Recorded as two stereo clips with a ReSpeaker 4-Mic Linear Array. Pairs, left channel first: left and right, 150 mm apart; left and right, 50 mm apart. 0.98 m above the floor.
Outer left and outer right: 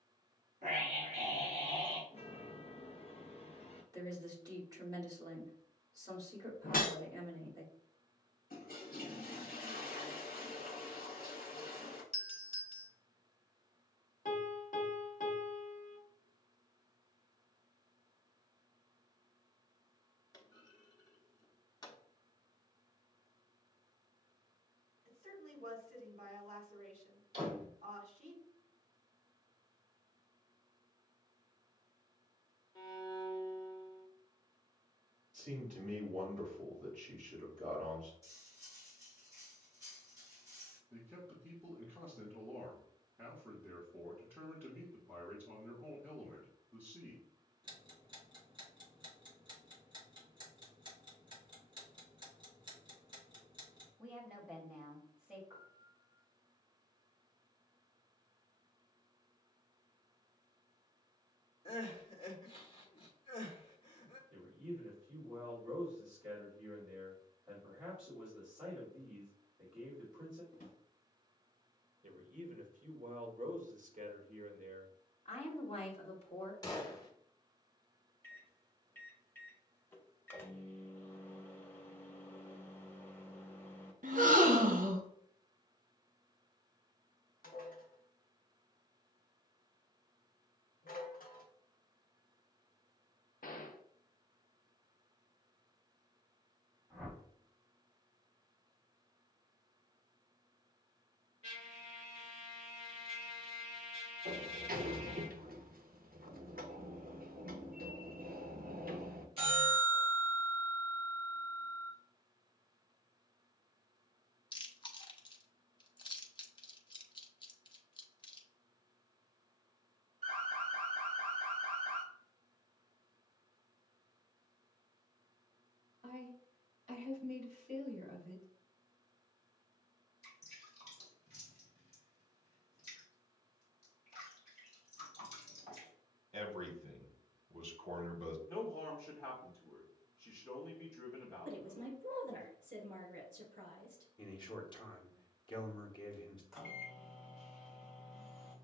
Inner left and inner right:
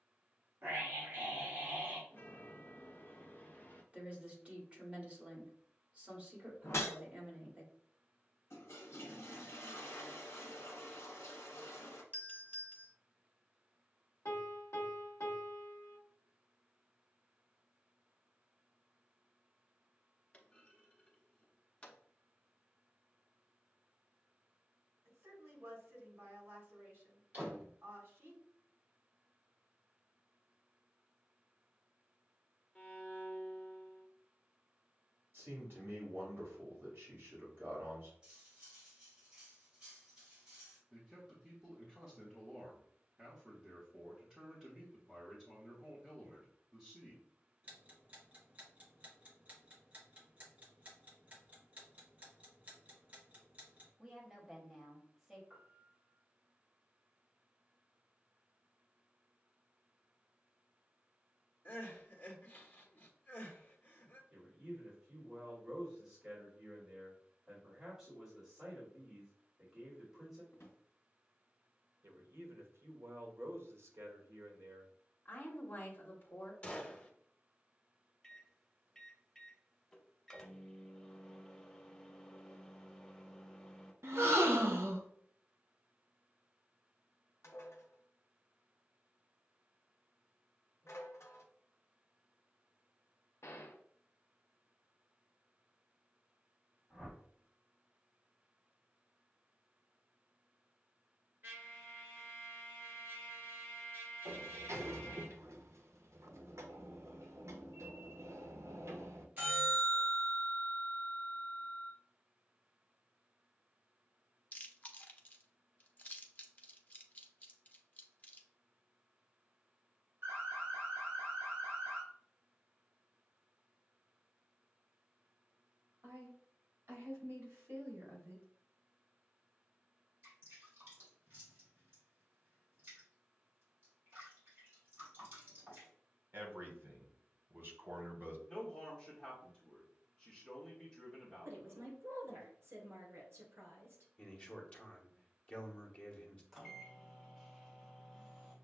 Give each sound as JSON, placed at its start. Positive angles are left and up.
{"t": 0.6, "sound": "a scream", "side_deg": -60, "distance_m": 1.3}
{"t": 2.1, "sound": "a chime", "side_deg": 45, "distance_m": 0.7}
{"t": 3.9, "sound": "a woman speaking", "side_deg": -25, "distance_m": 1.7}
{"t": 6.6, "sound": "a whoosh", "side_deg": 70, "distance_m": 0.6}
{"t": 8.5, "sound": "a toilet flushing", "side_deg": 75, "distance_m": 1.0}
{"t": 12.1, "sound": "a doorbell", "side_deg": 40, "distance_m": 1.3}
{"t": 14.2, "sound": "a piano", "side_deg": 60, "distance_m": 0.8}
{"t": 20.3, "sound": "a clunk", "side_deg": 25, "distance_m": 0.8}
{"t": 25.1, "sound": "a woman speaking", "side_deg": -55, "distance_m": 2.0}
{"t": 27.3, "sound": "a door slam", "side_deg": -35, "distance_m": 2.0}
{"t": 32.8, "sound": "a violin", "side_deg": 25, "distance_m": 0.6}
{"t": 35.3, "sound": "a man speaking", "side_deg": -55, "distance_m": 1.8}
{"t": 38.2, "sound": "cutlery clinking", "side_deg": -20, "distance_m": 1.8}
{"t": 40.9, "sound": "a man speaking", "side_deg": -15, "distance_m": 1.2}
{"t": 47.6, "sound": "ticking", "side_deg": -30, "distance_m": 1.4}
{"t": 54.0, "sound": "a woman speaking", "side_deg": -10, "distance_m": 1.5}
{"t": 55.5, "sound": "a piano", "side_deg": -30, "distance_m": 2.0}
{"t": 61.6, "sound": "crying", "side_deg": 35, "distance_m": 1.3}
{"t": 64.3, "sound": "a man speaking", "side_deg": -20, "distance_m": 1.9}
{"t": 70.5, "sound": "a drawer", "side_deg": 60, "distance_m": 1.5}
{"t": 72.0, "sound": "a man speaking", "side_deg": -60, "distance_m": 1.0}
{"t": 75.2, "sound": "a woman speaking", "side_deg": 40, "distance_m": 1.0}
{"t": 76.6, "sound": "a gunshot", "side_deg": 25, "distance_m": 0.7}
{"t": 78.2, "sound": "a microwave", "side_deg": 15, "distance_m": 0.7}
{"t": 84.0, "sound": "a gasp", "side_deg": -65, "distance_m": 0.6}
{"t": 87.4, "sound": "dishes clattering", "side_deg": 70, "distance_m": 0.8}
{"t": 93.4, "sound": "a gunshot", "side_deg": 70, "distance_m": 0.6}
{"t": 96.9, "sound": "a whoosh", "side_deg": -15, "distance_m": 1.9}
{"t": 101.4, "sound": "a trumpet", "side_deg": -45, "distance_m": 1.8}
{"t": 104.2, "sound": "a sliding door", "side_deg": -80, "distance_m": 0.5}
{"t": 109.4, "sound": "a bell", "side_deg": -35, "distance_m": 1.7}
{"t": 114.5, "sound": "chewing", "side_deg": 35, "distance_m": 0.6}
{"t": 120.2, "sound": "an alarm", "side_deg": -50, "distance_m": 2.0}
{"t": 126.0, "sound": "a woman speaking", "side_deg": -55, "distance_m": 2.0}
{"t": 130.2, "sound": "dripping", "side_deg": -45, "distance_m": 2.5}
{"t": 136.3, "sound": "a man speaking", "side_deg": -50, "distance_m": 1.2}
{"t": 138.5, "sound": "a man speaking", "side_deg": 10, "distance_m": 1.2}
{"t": 141.4, "sound": "a woman speaking", "side_deg": -60, "distance_m": 1.6}
{"t": 144.2, "sound": "a man speaking", "side_deg": 30, "distance_m": 0.9}
{"t": 146.5, "sound": "a microwave", "side_deg": 0, "distance_m": 1.1}